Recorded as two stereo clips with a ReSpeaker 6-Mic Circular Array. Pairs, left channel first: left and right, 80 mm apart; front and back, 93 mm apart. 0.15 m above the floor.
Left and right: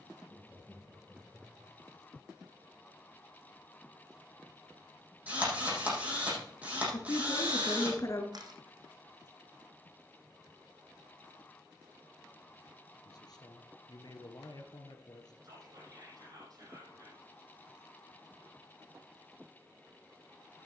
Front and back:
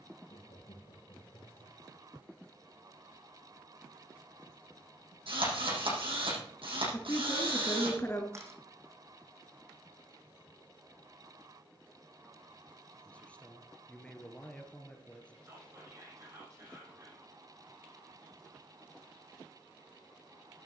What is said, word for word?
Attenzione se torni ancora. You may rely upon that question.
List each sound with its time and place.
0.3 s laughter: 20° left, 4 m; by 1.7 s 10° left, 4.5 m
5.3 s a drill: 165° right, 7 m
6.9 s a woman speaking: 60° left, 2.0 m
8.3 s a camera shutter: 120° right, 2 m
13.1 s a man speaking: 75° left, 2 m
15.4 s whispering: 130° right, 6 m